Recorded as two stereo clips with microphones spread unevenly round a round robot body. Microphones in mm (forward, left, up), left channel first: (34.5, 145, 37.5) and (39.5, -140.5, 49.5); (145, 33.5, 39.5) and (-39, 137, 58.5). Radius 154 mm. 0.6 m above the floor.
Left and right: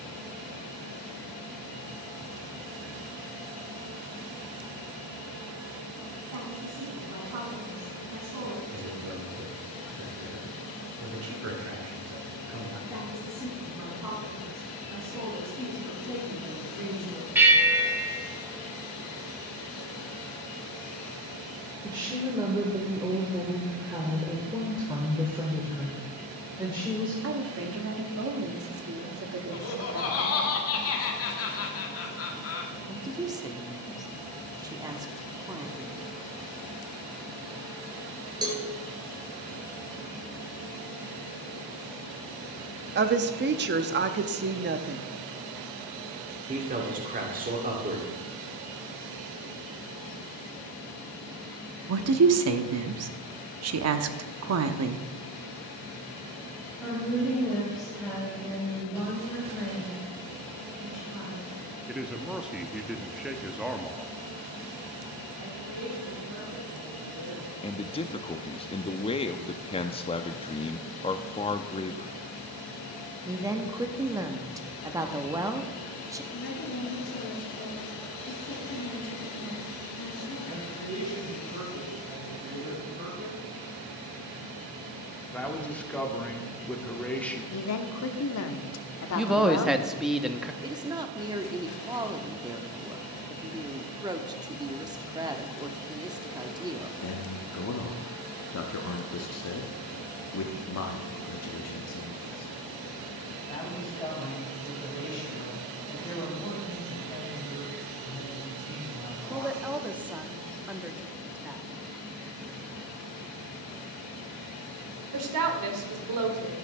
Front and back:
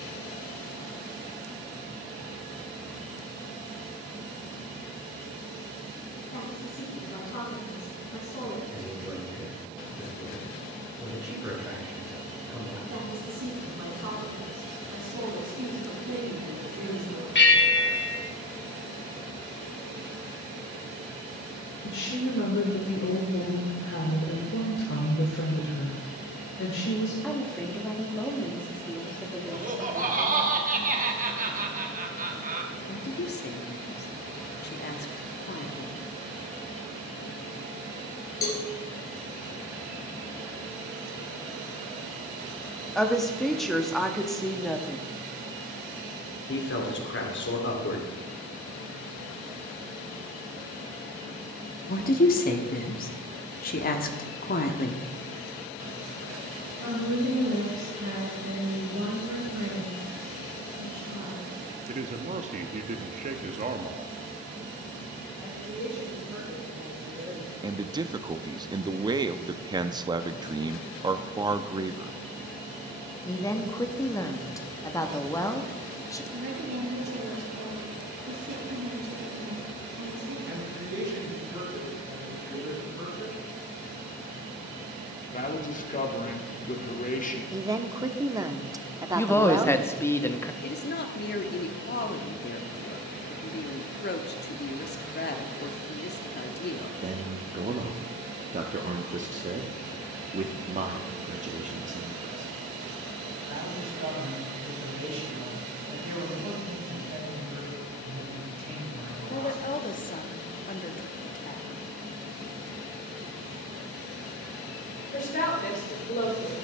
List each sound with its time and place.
6.3 s a woman speaking: 85° right, 6 m
8.7 s a man speaking: 130° right, 2.5 m
12.9 s a woman speaking: 170° right, 6.5 m
17.4 s a bell: 5° right, 2.5 m
21.8 s a woman speaking: 15° right, 1.7 m
27.2 s a woman speaking: 105° right, 1.5 m
29.5 s laughter: 105° left, 1.4 m
32.9 s a woman speaking: 10° right, 1.3 m
38.4 s a cowbell: 15° right, 3 m
43.0 s a woman speaking: 110° right, 0.7 m
46.5 s a man speaking: 30° right, 2.5 m
51.9 s a woman speaking: 65° right, 0.9 m
56.8 s a woman speaking: straight behind, 3.5 m
61.9 s a man speaking: straight behind, 0.6 m
65.4 s a man speaking: 120° right, 6 m
67.6 s a man speaking: 95° left, 0.6 m
73.3 s a woman speaking: 25° right, 1.0 m
76.3 s a woman speaking: 140° left, 4.5 m
80.5 s a man speaking: 155° right, 4.5 m
85.3 s a man speaking: 10° left, 1.8 m
87.5 s a woman speaking: 75° left, 1.1 m
89.2 s a man speaking: 5° left, 0.8 m
90.6 s a woman speaking: 15° right, 1.2 m
97.0 s a man speaking: 95° left, 0.9 m
103.5 s a man speaking: 170° left, 4 m
109.3 s a woman speaking: 5° right, 1.2 m
115.1 s a woman speaking: 85° right, 1.9 m